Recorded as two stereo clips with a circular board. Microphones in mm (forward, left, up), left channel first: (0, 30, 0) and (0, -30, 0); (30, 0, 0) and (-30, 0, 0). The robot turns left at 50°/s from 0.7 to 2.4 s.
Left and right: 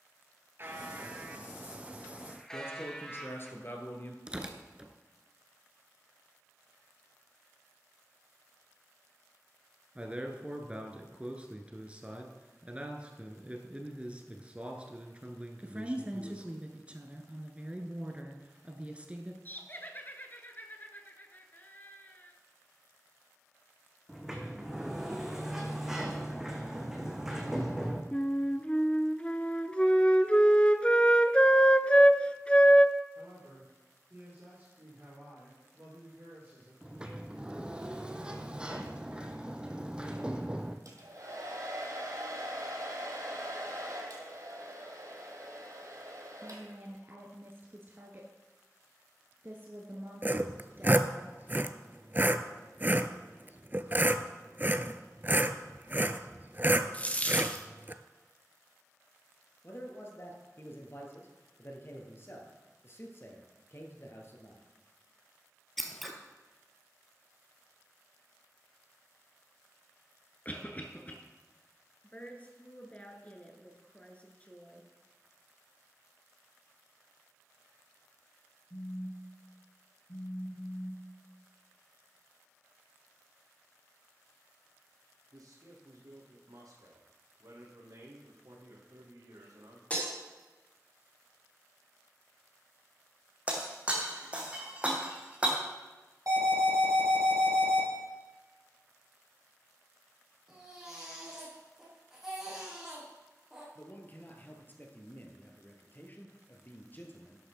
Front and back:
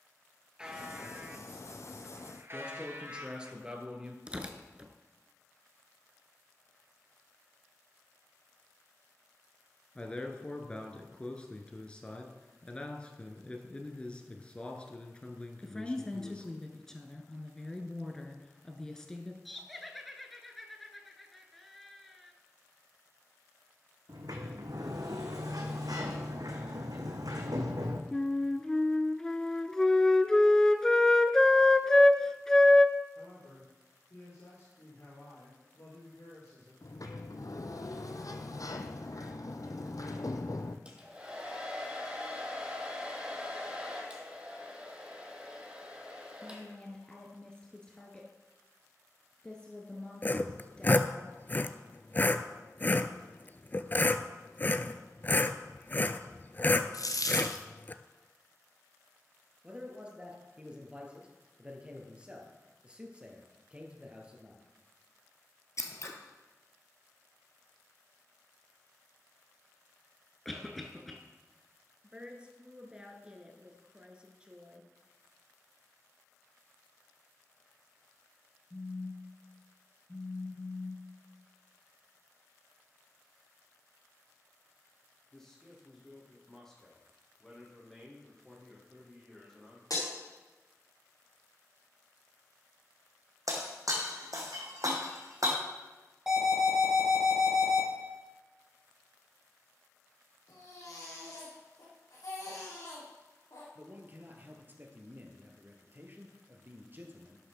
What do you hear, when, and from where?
0.6 s a buzzer: 110° right, 1.7 m; by 3.5 s 165° left, 1.7 m
2.5 s a man speaking: 115° left, 1.9 m
4.3 s tearing paper: 135° right, 1.1 m
9.9 s a man speaking: 45° right, 1.5 m
15.6 s a woman speaking: 65° right, 1.4 m
19.4 s laughter: 90° left, 1.2 m
24.1 s a sliding door: 170° right, 1.7 m
28.1 s a flute: 65° left, 0.5 m
33.1 s a man speaking: 35° right, 6.5 m
36.8 s a sliding door: 15° right, 1.0 m
40.9 s a hair dryer: 105° right, 2 m
46.4 s a woman speaking: 65° right, 1.5 m
50.2 s sawing: 45° right, 0.6 m
56.9 s a dropped coin: 25° left, 1.4 m
59.6 s a man speaking: 115° left, 2.5 m
65.8 s scissors: 5° left, 1.5 m
70.5 s a cough: 85° left, 1.2 m
72.0 s a woman speaking: 130° left, 1.8 m
78.7 s a phone buzzing: 85° left, 3 m
85.3 s a man speaking: 80° right, 4 m
89.9 s breaking glass: 25° left, 5.5 m
93.5 s breaking glass: 155° right, 3 m
96.3 s an alarm: 100° right, 5 m
100.5 s a baby crying: 10° right, 5 m
103.8 s a man speaking: 135° left, 2 m